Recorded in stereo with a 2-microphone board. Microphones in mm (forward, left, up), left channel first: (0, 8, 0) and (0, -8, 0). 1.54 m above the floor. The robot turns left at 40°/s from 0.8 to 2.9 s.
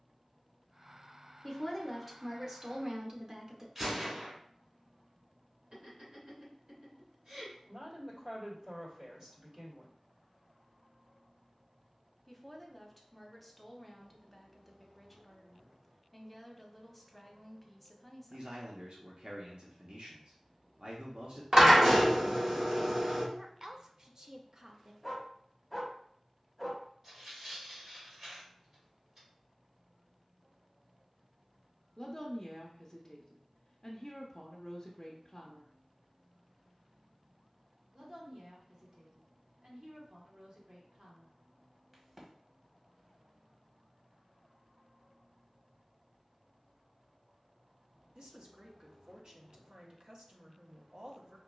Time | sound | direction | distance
1.4 | a woman speaking | 15° left | 1.1 m
3.8 | a gunshot | 25° right (ahead or behind) | 2 m
5.7 | laughter | 80° right | 2 m
7.7 | a woman speaking | 50° right (ahead or behind) | 1.8 m
12.3 | a woman speaking | centre (ahead or behind) | 0.7 m
18.3 | a man speaking | 70° right (ahead or behind) | 0.7 m
21.5 | a drill | 50° right (ahead or behind) | 1.5 m
23.3 | a woman speaking | 35° right (ahead or behind) | 0.6 m
25.0 | a dog barking | 15° right (ahead or behind) | 1.1 m
27.0 | tearing paper | 40° right (ahead or behind) | 1.8 m
32.0 | a woman speaking | 15° left (ahead or behind) | 0.5 m
37.9 | a woman speaking | 50° right (ahead or behind) | 1.2 m
41.9 | a crack | 20° right (ahead or behind) | 1.1 m
48.1 | a woman speaking | 60° right (ahead or behind) | 0.8 m